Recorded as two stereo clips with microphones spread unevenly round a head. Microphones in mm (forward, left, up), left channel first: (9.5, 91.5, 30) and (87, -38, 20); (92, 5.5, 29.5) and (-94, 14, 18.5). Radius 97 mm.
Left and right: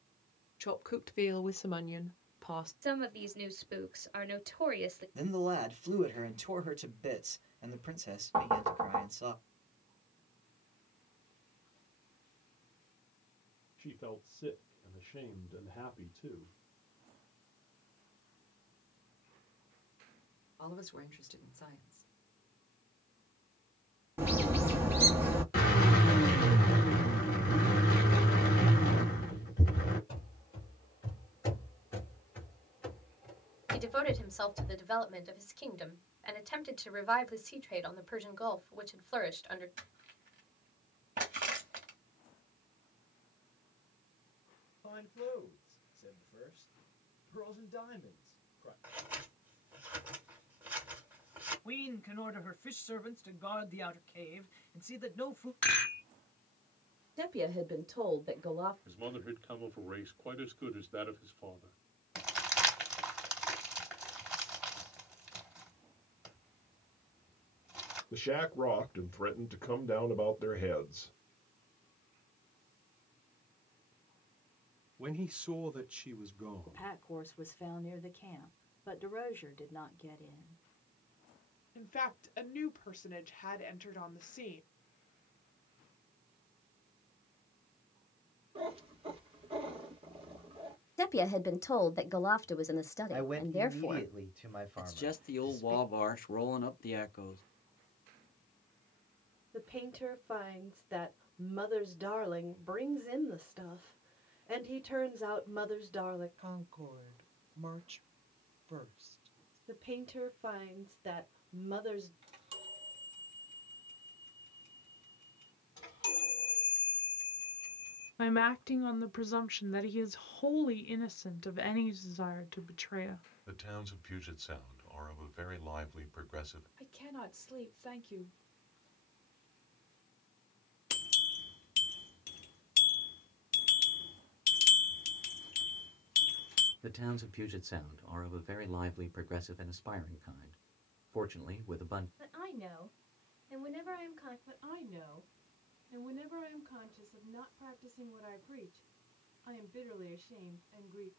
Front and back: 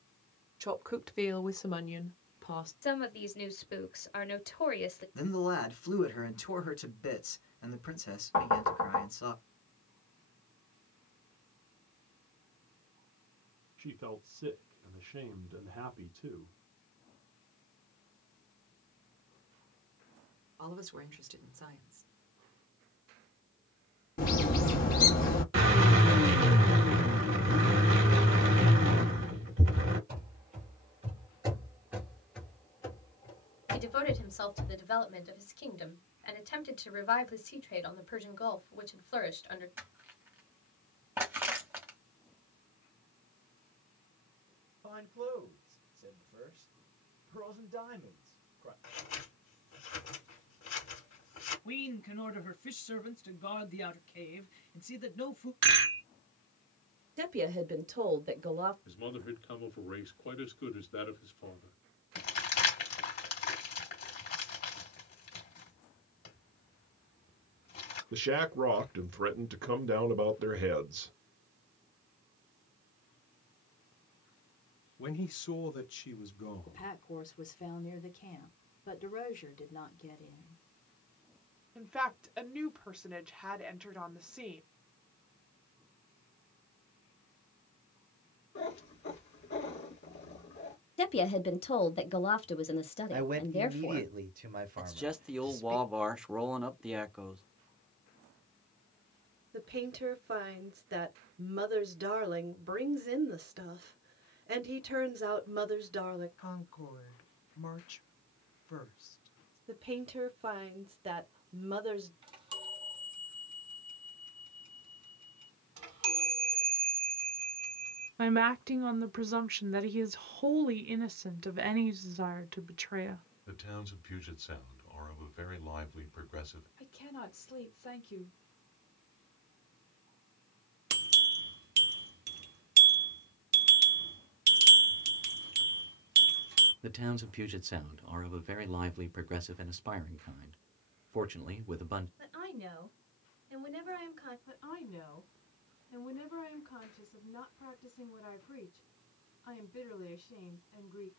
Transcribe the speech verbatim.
Chop cooked veal with some onion, parsley. Some of these new spooks are notoriously... Then the lad flew at her and tore her to bits, and the princess began to cry and sob. She felt sick and ashamed and happy too. All of us were interested in science. He devoted himself to the development of his kingdom and attempted to revive the sea trade on the Persian Gulf, which had flourished under... Fine clothes, said the first. Pearls and diamonds, cried... Queen can order her fish servants to guard the outer cave and see that no food... Sepia had been told that Galaf... His mother had come of a race quite as good as that of his father. The shack rocked and threatened to come down about their heads. When he saw that she was gone... The pack horse was found near the camp, but DeRozier did not get in. In fact, a new personage had entered on the scene. Sepia had been told that Galafta was in the study, I went and therefore... immediately to my farmer. It's just the old Wabash rolling up the echoes. The painter finds that Mother's Darling brings in the stuff, and he turns out Mother's Darling... Concord, March first. The painter finds that Mother's... I'm acting on the presumption that he is wholly innocent of any desire to betray us. The towns of Puget Sound are of a very lively, progressive... I cannot sleep, thank you. The towns of Puget Sound are of a very lively, progressive, and aspiring kind. Fortunately, with abundant... But I know, and whenever I am con... But I know, and whenever I am conscious of not practicing what I preach, I am bitterly ashamed and grief.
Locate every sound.
0.6 s a woman speaking: 110° left, 0.8 m; by 2.7 s 25° left, 0.8 m
2.8 s a woman speaking: 45° right, 0.9 m
5.2 s a man speaking: 15° right, 1.3 m
8.3 s knocking: 5° right, 1.4 m
13.8 s a man speaking: 175° right, 0.7 m
20.6 s a woman speaking: 155° left, 1.4 m
24.2 s a bird: 15° left, 1.2 m
25.5 s a drill: 160° left, 2.0 m
30.1 s running footsteps: 160° left, 1.9 m; by 34.7 s 20° left, 2.5 m
33.7 s a woman speaking: 35° left, 1.8 m
39.8 s crushing: 105° right, 1.0 m
44.8 s a man speaking: 145° left, 1.3 m
48.8 s scissors: 20° left, 1.9 m
51.6 s a man speaking: 45° left, 1.5 m
55.6 s a rattle: 160° right, 2 m
57.2 s a woman speaking: 130° right, 0.9 m
58.9 s a man speaking: 20° left, 1.4 m
62.1 s crumpling: 30° left, 2 m
68.1 s a man speaking: 160° right, 0.6 m
75.0 s a man speaking: 25° left, 0.7 m
76.7 s a woman speaking: 45° left, 1.1 m
81.8 s a woman speaking: 90° left, 0.8 m
88.5 s a cat meowing: 10° right, 1.4 m
91.0 s a woman speaking: 55° left, 0.7 m
93.1 s a man speaking: 140° right, 0.8 m
94.8 s a man speaking: 90° left, 0.6 m
99.5 s a woman speaking: 140° right, 0.9 m
106.4 s a woman speaking: 10° right, 1.0 m
109.7 s a woman speaking: 120° right, 0.8 m
112.2 s a chime: 120° right, 0.6 m
115.8 s a chime: 170° right, 1.6 m
118.2 s a woman speaking: 140° left, 0.6 m
123.5 s a man speaking: 30° left, 1.7 m
126.8 s a woman speaking: 35° left, 1.5 m
130.9 s a bell: 145° left, 0.7 m
136.8 s a man speaking: 135° right, 0.6 m
142.2 s a woman speaking: 145° right, 1.3 m
144.5 s a woman speaking: 15° right, 1.9 m